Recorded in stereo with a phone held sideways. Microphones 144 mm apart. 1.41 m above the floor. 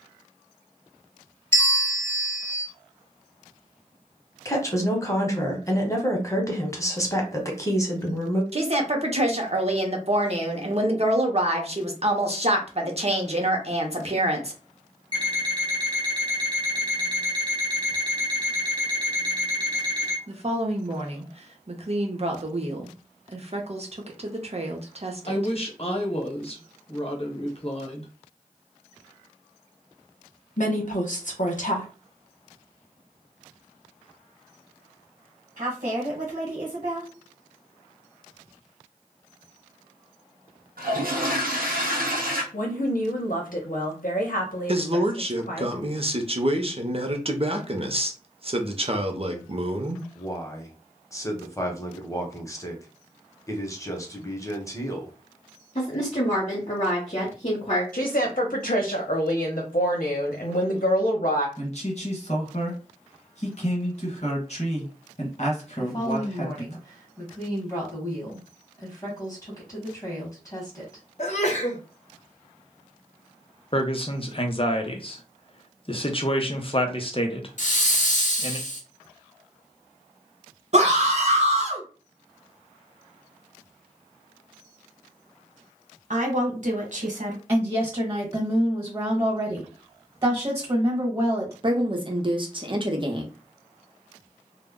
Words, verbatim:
Ketch was no conjurer, and it never occurred to him to suspect that the keys had been removed. She sent for Patricia early in the forenoon, and when the girl arrived, she was almost shocked by the change in her aunt's appearance. The following morning, McLean brought the wheel, and Freckles took it to the trail to test it. I wish I was, Rawdon replied. Many posts were attacked. How fared it with Lady Isabel? One who knew and loved it well, very happily... His lordship got me a situation at a tobacconist's, said the childlike moon. Why, said the five-linked walking stick, it is just to be genteel. Hasn't Mister Marmon arrived yet? He inquired. She sent for Patricia early in the forenoon, and when the girl arrived... When Chi-Chi saw her, he came into her tree and asked her what happened. McLean brought the wheel, and Freckles took it to the trail to test it. Ferguson's anxieties. The situation flatly stated. And it I won't do it, she said. And yesternight the moon was round already. Thou shouldst remember well it. Berwin was induced to enter the game.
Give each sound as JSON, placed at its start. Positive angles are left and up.
{"t": 1.5, "sound": "a bell", "side_deg": 20, "distance_m": 0.7}
{"t": 4.5, "sound": "a woman speaking", "side_deg": 20, "distance_m": 0.9}
{"t": 8.5, "sound": "a woman speaking", "side_deg": -45, "distance_m": 0.5}
{"t": 15.1, "sound": "an alarm clock", "side_deg": -30, "distance_m": 0.8}
{"t": 20.3, "sound": "a woman speaking", "side_deg": -45, "distance_m": 0.7}
{"t": 25.3, "sound": "a woman speaking", "side_deg": 45, "distance_m": 0.8}
{"t": 30.6, "sound": "a woman speaking", "side_deg": 60, "distance_m": 0.8}
{"t": 35.6, "sound": "a woman speaking", "side_deg": -65, "distance_m": 1.0}
{"t": 40.8, "sound": "a toilet flushing", "side_deg": -80, "distance_m": 0.8}
{"t": 42.5, "sound": "a woman speaking", "side_deg": 75, "distance_m": 0.7}
{"t": 44.7, "sound": "a man speaking", "side_deg": -40, "distance_m": 0.6}
{"t": 50.1, "sound": "a man speaking", "side_deg": 20, "distance_m": 0.8}
{"t": 55.8, "sound": "a woman speaking", "side_deg": 55, "distance_m": 0.8}
{"t": 57.9, "sound": "a woman speaking", "side_deg": 75, "distance_m": 0.7}
{"t": 61.6, "sound": "a man speaking", "side_deg": 50, "distance_m": 1.2}
{"t": 65.8, "sound": "a woman speaking", "side_deg": 25, "distance_m": 1.0}
{"t": 71.2, "sound": "a sneeze", "side_deg": 50, "distance_m": 0.8}
{"t": 73.7, "sound": "a man speaking", "side_deg": 40, "distance_m": 0.5}
{"t": 77.6, "sound": "a hiss", "side_deg": 60, "distance_m": 0.5}
{"t": 80.7, "sound": "a scream", "side_deg": -50, "distance_m": 1.0}
{"t": 86.1, "sound": "a woman speaking", "side_deg": -60, "distance_m": 1.0}
{"t": 87.5, "sound": "a woman speaking", "side_deg": -25, "distance_m": 1.2}
{"t": 91.6, "sound": "a woman speaking", "side_deg": -35, "distance_m": 0.7}